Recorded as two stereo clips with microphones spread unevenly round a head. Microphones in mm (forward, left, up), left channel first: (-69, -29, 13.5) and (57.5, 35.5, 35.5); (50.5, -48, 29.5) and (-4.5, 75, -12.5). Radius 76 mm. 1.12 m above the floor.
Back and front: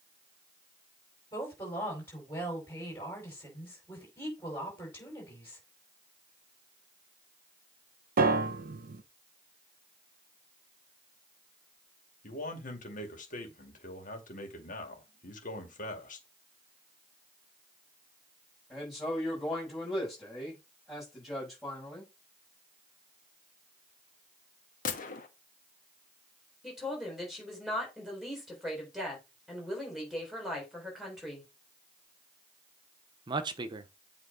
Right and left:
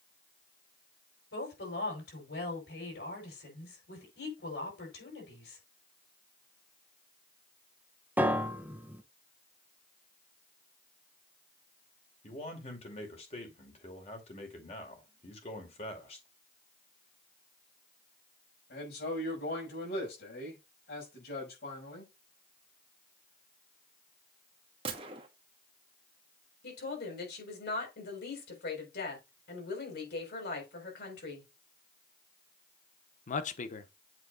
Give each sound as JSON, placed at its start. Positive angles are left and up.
{"t": 1.3, "sound": "a woman speaking", "azimuth_deg": -75, "distance_m": 5.5}
{"t": 8.2, "sound": "a piano", "azimuth_deg": 45, "distance_m": 0.8}
{"t": 12.2, "sound": "a man speaking", "azimuth_deg": -120, "distance_m": 2.5}
{"t": 18.7, "sound": "a man speaking", "azimuth_deg": -60, "distance_m": 5.0}
{"t": 24.9, "sound": "a gunshot", "azimuth_deg": 175, "distance_m": 1.1}
{"t": 26.6, "sound": "a woman speaking", "azimuth_deg": -60, "distance_m": 4.0}
{"t": 33.3, "sound": "a man speaking", "azimuth_deg": -30, "distance_m": 1.0}